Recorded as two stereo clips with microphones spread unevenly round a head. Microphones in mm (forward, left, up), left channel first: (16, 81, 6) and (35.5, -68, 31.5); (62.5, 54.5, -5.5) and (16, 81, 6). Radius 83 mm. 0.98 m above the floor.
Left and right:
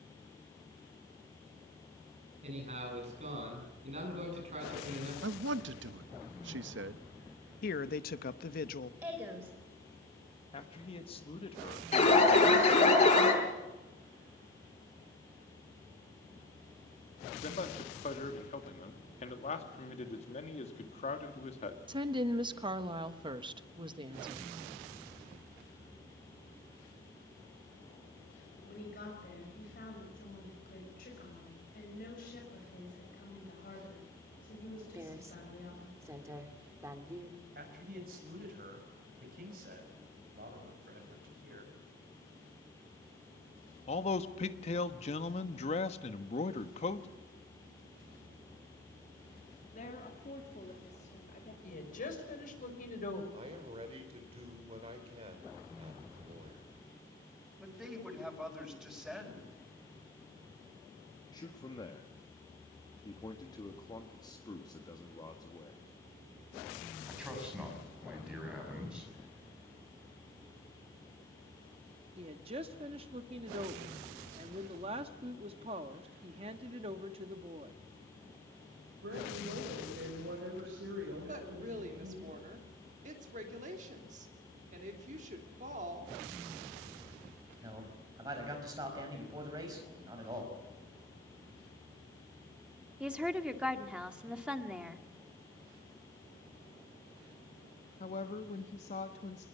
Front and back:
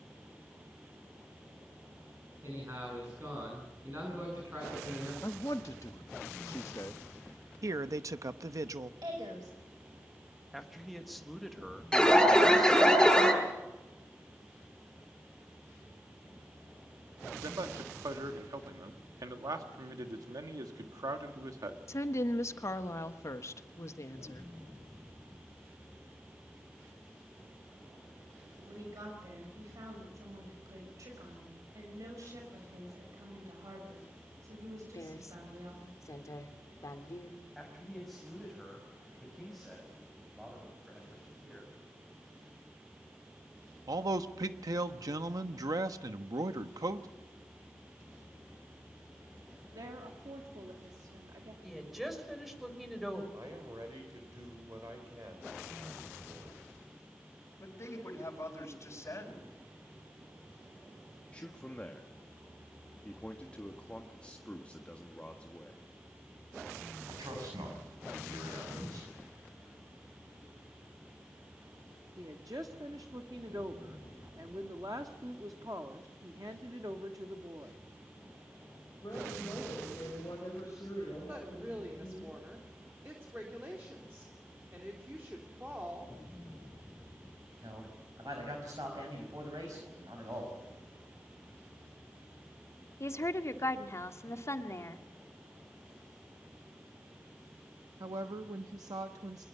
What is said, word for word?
Anyhow, it's gone, and I'm going to try to clean up. I want to do it, she said. Here they took up the vigil. Echoes. After he had saluted her, Simba took pleasure in helping them, and at last permitted as many as could crowd into his hut. Send in Miss Carlyle first, was the answer. When he got there, he found that someone had played a trick on him, and no ship of his had come into harbor, so he was just sadly off. Center, Bandu. After he had saluted her, the king said, following for Edward to hear. All those pigtailed gentlemen dressed in embroidered coats? They're a fourth full of this, sir. I bet he had just finished looking it over. I am ready to do what I can. But they would have others to send. Shoot from there. He pointed to a clump of spruce a dozen rods away. Trust not, my dear Evans. He had just finished looking it over, and when the last boot was polished, he handed it over to the boy. Regulations, whatever cereal. But really, Miss Warner, it's regulations. And if you should fall... No, I might have got to stop ending before the race. Not at all. He's heard of your garden house and the fun there. However, when he sought to inspire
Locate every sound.
2.4 s a man speaking: 135° right, 8 m
5.2 s a man speaking: 85° right, 0.9 m
7.6 s a man speaking: 125° left, 0.9 m
9.0 s a woman speaking: 160° right, 4.5 m
10.5 s a man speaking: 55° left, 1.6 m
11.9 s an alarm: 50° left, 10 m
17.4 s a man speaking: 145° left, 2 m
21.9 s a woman speaking: 20° right, 1.4 m
28.6 s a woman speaking: 135° left, 5.5 m
34.9 s a woman speaking: 10° right, 2.5 m
37.5 s a man speaking: 120° right, 7 m
43.9 s a man speaking: 145° left, 1.2 m
49.7 s a woman speaking: 140° left, 2.5 m
51.6 s a woman speaking: 65° left, 5.5 m
53.3 s a man speaking: 140° right, 3.5 m
57.6 s a man speaking: 5° left, 5 m
61.3 s a man speaking: 35° left, 1.7 m
67.1 s a man speaking: 165° right, 6 m
72.2 s a woman speaking: 140° right, 1.4 m
79.0 s a woman speaking: 95° right, 4.5 m
81.3 s a woman speaking: 130° right, 3 m
87.6 s a man speaking: 150° right, 5 m
93.0 s a woman speaking: straight ahead, 1.9 m
98.0 s a woman speaking: 145° left, 1.1 m